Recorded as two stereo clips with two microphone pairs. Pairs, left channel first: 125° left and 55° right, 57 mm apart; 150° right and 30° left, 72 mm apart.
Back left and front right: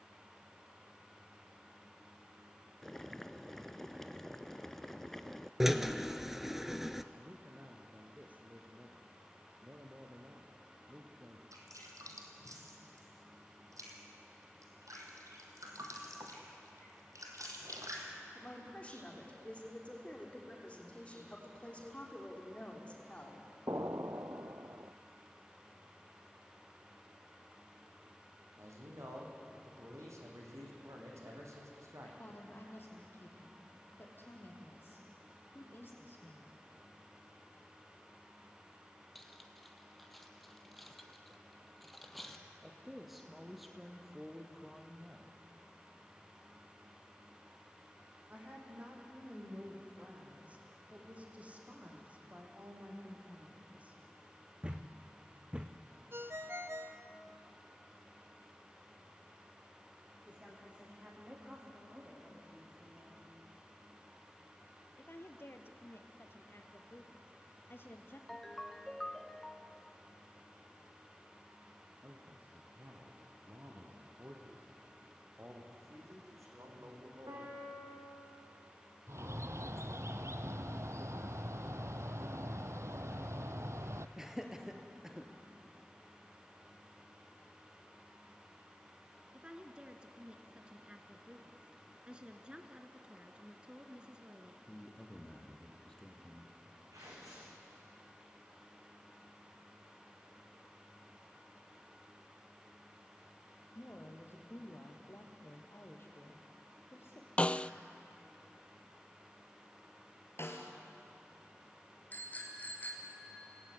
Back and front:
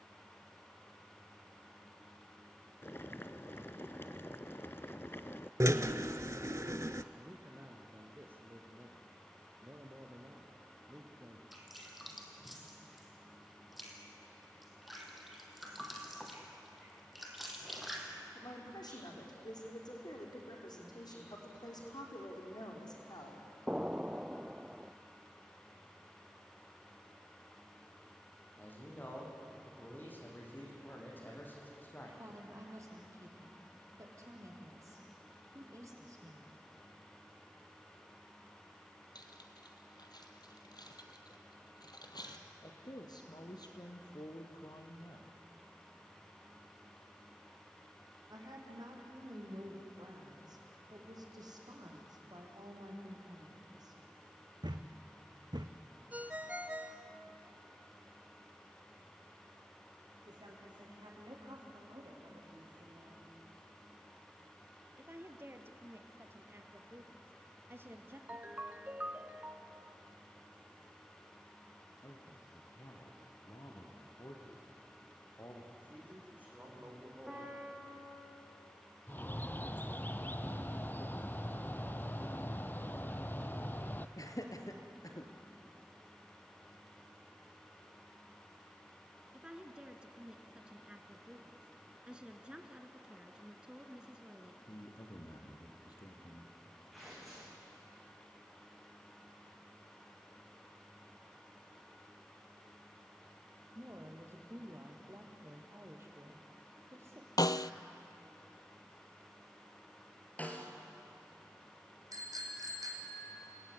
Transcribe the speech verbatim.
My impression of it is that it's a fairly good representation of the place popularly known as hell. As you know, the police have refused permits ever since the strike. Adam, I must not keep you, but tell me this. Who is this man? A fair, smally strung, forward crawling man. I had not only no friends, but was despised by all my own enemies. He sometimes doesn't have no possible motive for coming to me. If I had dared to commit such an act of rudeness, I should have justified it. Uncle, Dad, Mommy, Porter, all the completely distraught local authorities. If I had dared to commit such an act of rudeness, I should have jumped out of the carriage and have told Missus Whaley. The other man with the distracting. Moran was a blue-eyed, black-haired Irish boy.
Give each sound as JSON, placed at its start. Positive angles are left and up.
{"t": 2.8, "sound": "boiling", "azimuth_deg": -160, "distance_m": 0.5}
{"t": 5.6, "sound": "a drill", "azimuth_deg": 25, "distance_m": 0.8}
{"t": 7.1, "sound": "a man speaking", "azimuth_deg": -15, "distance_m": 1.9}
{"t": 11.5, "sound": "dripping", "azimuth_deg": -55, "distance_m": 3.5}
{"t": 18.4, "sound": "a woman speaking", "azimuth_deg": -170, "distance_m": 6.0}
{"t": 23.7, "sound": "an explosion", "azimuth_deg": -45, "distance_m": 0.5}
{"t": 28.6, "sound": "a man speaking", "azimuth_deg": -85, "distance_m": 6.5}
{"t": 32.2, "sound": "a woman speaking", "azimuth_deg": 75, "distance_m": 4.5}
{"t": 39.1, "sound": "cutlery clinking", "azimuth_deg": -150, "distance_m": 2.0}
{"t": 42.6, "sound": "a woman speaking", "azimuth_deg": -145, "distance_m": 3.0}
{"t": 48.3, "sound": "a woman speaking", "azimuth_deg": 10, "distance_m": 6.0}
{"t": 54.6, "sound": "a thud", "azimuth_deg": 15, "distance_m": 1.5}
{"t": 56.1, "sound": "a ringtone", "azimuth_deg": -30, "distance_m": 1.2}
{"t": 60.2, "sound": "a woman speaking", "azimuth_deg": 10, "distance_m": 8.0}
{"t": 65.0, "sound": "a woman speaking", "azimuth_deg": 85, "distance_m": 2.0}
{"t": 68.3, "sound": "a ringtone", "azimuth_deg": 55, "distance_m": 0.6}
{"t": 72.0, "sound": "a man speaking", "azimuth_deg": -110, "distance_m": 3.5}
{"t": 75.7, "sound": "a man speaking", "azimuth_deg": -40, "distance_m": 8.0}
{"t": 77.3, "sound": "a piano", "azimuth_deg": -55, "distance_m": 7.5}
{"t": 79.1, "sound": "a bird", "azimuth_deg": -85, "distance_m": 1.0}
{"t": 84.2, "sound": "laughter", "azimuth_deg": -135, "distance_m": 2.5}
{"t": 89.3, "sound": "a woman speaking", "azimuth_deg": -20, "distance_m": 1.6}
{"t": 94.7, "sound": "a man speaking", "azimuth_deg": -165, "distance_m": 3.0}
{"t": 96.9, "sound": "tearing paper", "azimuth_deg": -60, "distance_m": 8.5}
{"t": 103.8, "sound": "a woman speaking", "azimuth_deg": 85, "distance_m": 3.5}
{"t": 107.4, "sound": "a snare drum", "azimuth_deg": -170, "distance_m": 0.6}
{"t": 110.4, "sound": "a snare drum", "azimuth_deg": 145, "distance_m": 2.5}
{"t": 112.1, "sound": "a bicycle bell", "azimuth_deg": 65, "distance_m": 3.5}